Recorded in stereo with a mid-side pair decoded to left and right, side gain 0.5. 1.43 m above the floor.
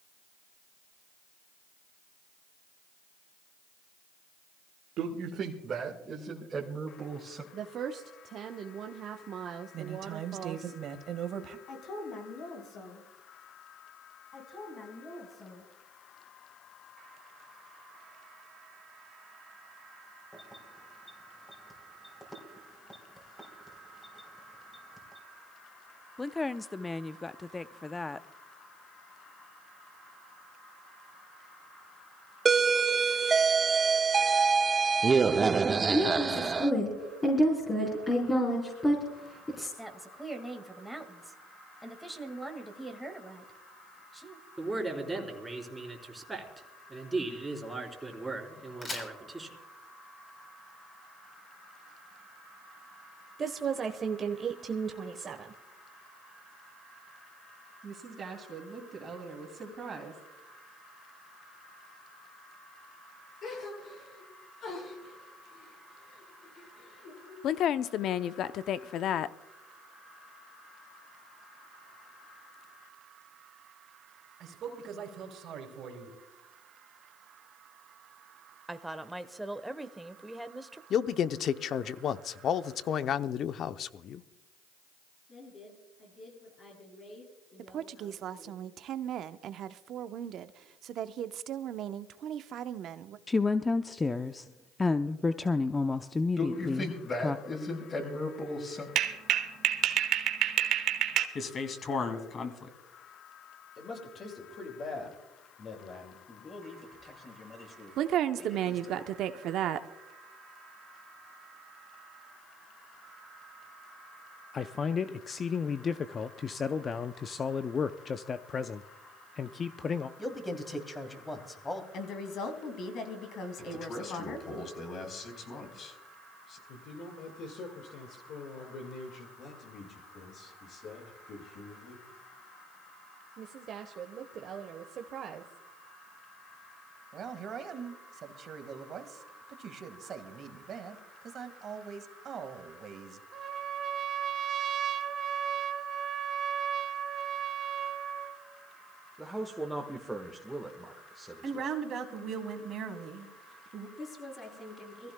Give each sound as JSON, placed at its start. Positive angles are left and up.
{"t": 5.0, "sound": "a man speaking", "azimuth_deg": -65, "distance_m": 1.2}
{"t": 7.5, "sound": "a woman speaking", "azimuth_deg": -55, "distance_m": 0.9}
{"t": 9.7, "sound": "a woman speaking", "azimuth_deg": -60, "distance_m": 1.7}
{"t": 11.7, "sound": "a woman speaking", "azimuth_deg": 65, "distance_m": 5.0}
{"t": 14.3, "sound": "a woman speaking", "azimuth_deg": 45, "distance_m": 4.5}
{"t": 20.3, "sound": "keys jangling", "azimuth_deg": 10, "distance_m": 3.5}
{"t": 26.2, "sound": "a woman speaking", "azimuth_deg": 20, "distance_m": 0.6}
{"t": 32.5, "sound": "a doorbell", "azimuth_deg": -30, "distance_m": 0.5}
{"t": 35.9, "sound": "a woman speaking", "azimuth_deg": 20, "distance_m": 4.0}
{"t": 39.8, "sound": "a woman speaking", "azimuth_deg": 0, "distance_m": 1.9}
{"t": 44.6, "sound": "a man speaking", "azimuth_deg": -15, "distance_m": 3.5}
{"t": 48.8, "sound": "a crack", "azimuth_deg": 35, "distance_m": 6.5}
{"t": 53.4, "sound": "a woman speaking", "azimuth_deg": -40, "distance_m": 1.1}
{"t": 57.8, "sound": "a woman speaking", "azimuth_deg": -40, "distance_m": 2.5}
{"t": 63.4, "sound": "a gasp", "azimuth_deg": 55, "distance_m": 9.5}
{"t": 67.4, "sound": "a woman speaking", "azimuth_deg": 60, "distance_m": 0.6}
{"t": 74.4, "sound": "a man speaking", "azimuth_deg": -60, "distance_m": 3.5}
{"t": 78.7, "sound": "a woman speaking", "azimuth_deg": -10, "distance_m": 1.0}
{"t": 80.9, "sound": "a man speaking", "azimuth_deg": 55, "distance_m": 0.6}
{"t": 85.3, "sound": "a woman speaking", "azimuth_deg": 45, "distance_m": 8.0}
{"t": 87.6, "sound": "a woman speaking", "azimuth_deg": -60, "distance_m": 0.8}
{"t": 93.3, "sound": "a woman speaking", "azimuth_deg": 20, "distance_m": 0.5}
{"t": 96.4, "sound": "a man speaking", "azimuth_deg": 35, "distance_m": 7.5}
{"t": 99.0, "sound": "a clap", "azimuth_deg": -65, "distance_m": 1.2}
{"t": 101.3, "sound": "a man speaking", "azimuth_deg": 45, "distance_m": 2.0}
{"t": 103.8, "sound": "a man speaking", "azimuth_deg": 50, "distance_m": 7.5}
{"t": 106.3, "sound": "a man speaking", "azimuth_deg": 35, "distance_m": 7.0}
{"t": 108.0, "sound": "a woman speaking", "azimuth_deg": -70, "distance_m": 0.7}
{"t": 114.5, "sound": "a man speaking", "azimuth_deg": 40, "distance_m": 0.5}
{"t": 120.2, "sound": "a man speaking", "azimuth_deg": 20, "distance_m": 3.0}
{"t": 121.9, "sound": "a woman speaking", "azimuth_deg": 65, "distance_m": 2.0}
{"t": 123.6, "sound": "a man speaking", "azimuth_deg": 55, "distance_m": 3.5}
{"t": 126.7, "sound": "a man speaking", "azimuth_deg": 65, "distance_m": 1.8}
{"t": 129.4, "sound": "a man speaking", "azimuth_deg": 55, "distance_m": 6.5}
{"t": 133.4, "sound": "a woman speaking", "azimuth_deg": -60, "distance_m": 1.1}
{"t": 137.1, "sound": "a man speaking", "azimuth_deg": -55, "distance_m": 1.8}
{"t": 143.3, "sound": "a trumpet", "azimuth_deg": -50, "distance_m": 0.9}
{"t": 149.2, "sound": "a man speaking", "azimuth_deg": -10, "distance_m": 1.4}
{"t": 151.4, "sound": "a woman speaking", "azimuth_deg": -55, "distance_m": 2.5}
{"t": 154.0, "sound": "a woman speaking", "azimuth_deg": 35, "distance_m": 8.5}